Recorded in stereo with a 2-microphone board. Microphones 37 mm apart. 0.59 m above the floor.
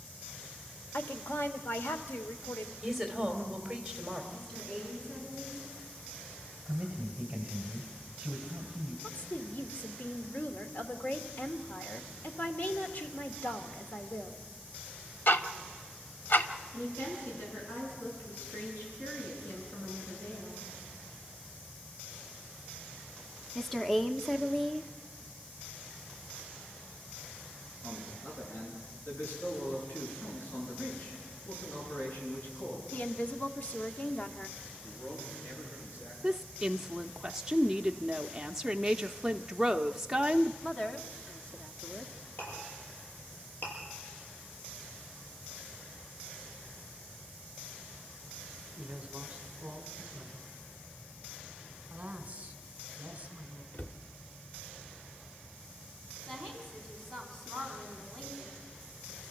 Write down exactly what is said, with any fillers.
I can climb if I have to, reported. He's at home and will preach tomorrow. Mister Permitting he continued, she would continue. What's the use of being ruler of a great empire if I may not treat my dog as I will? And he fancied that her eyes looked with strange fury at him from under the veil. Mister Ames, I believe? On the other hand, the bestowal of two francs on the rich was an operation which called. The invisible pursuer gained on her. The world never exactly. This insolent question needed no answer, and Major Flint drove, skying the mother, I said afterward. He has lost all memory. Alas, yes, my lord. The Hanks are too some smarter than the Lincoln.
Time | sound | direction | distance
0.9 | a woman speaking | 65° left (ahead or behind) | 1.4 m
2.8 | a woman speaking | 5° right (ahead or behind) | 3 m
4.3 | a woman speaking | 20° left (ahead or behind) | 8 m
6.7 | a man speaking | 20° right (ahead or behind) | 2.5 m
9.0 | a woman speaking | 50° left (ahead or behind) | 1.7 m
15.3 | ticking | 65° left (ahead or behind) | 0.8 m
16.7 | a woman speaking | 45° left (ahead or behind) | 8.5 m
23.6 | a woman speaking | 10° left (ahead or behind) | 0.8 m
27.8 | a man speaking | 45° left (ahead or behind) | 8 m
32.9 | a woman speaking | 35° left (ahead or behind) | 1.1 m
34.8 | a man speaking | 70° left (ahead or behind) | 8.5 m
36.2 | a woman speaking | 10° right (ahead or behind) | 0.6 m
40.6 | a woman speaking | 30° left (ahead or behind) | 1.3 m
42.4 | a clink | 55° left (ahead or behind) | 7 m
48.8 | a man speaking | 25° right (ahead or behind) | 2.5 m
51.9 | a woman speaking | 30° right (ahead or behind) | 2 m
53.7 | a cupboard door | 45° left (ahead or behind) | 1.4 m
56.3 | a woman speaking | 15° left (ahead or behind) | 5 m